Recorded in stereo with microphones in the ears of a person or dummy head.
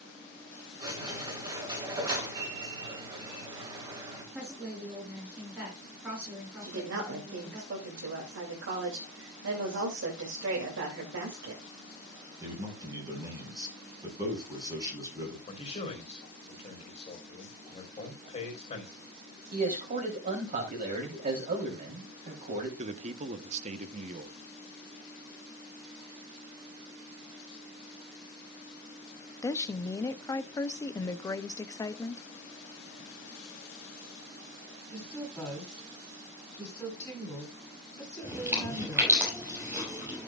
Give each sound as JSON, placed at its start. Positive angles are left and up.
{"t": 0.8, "sound": "a squeak", "side_deg": -20, "distance_m": 3.5}
{"t": 4.3, "sound": "a woman speaking", "side_deg": -10, "distance_m": 9.0}
{"t": 6.6, "sound": "a woman speaking", "side_deg": -60, "distance_m": 3.0}
{"t": 12.4, "sound": "a man speaking", "side_deg": -20, "distance_m": 8.0}
{"t": 15.5, "sound": "a man speaking", "side_deg": 35, "distance_m": 4.0}
{"t": 19.5, "sound": "a man speaking", "side_deg": -40, "distance_m": 3.5}
{"t": 22.8, "sound": "a man speaking", "side_deg": -40, "distance_m": 1.1}
{"t": 29.4, "sound": "a woman speaking", "side_deg": 20, "distance_m": 0.7}
{"t": 34.9, "sound": "a woman speaking", "side_deg": 10, "distance_m": 9.0}
{"t": 38.2, "sound": "chewing", "side_deg": -10, "distance_m": 5.5}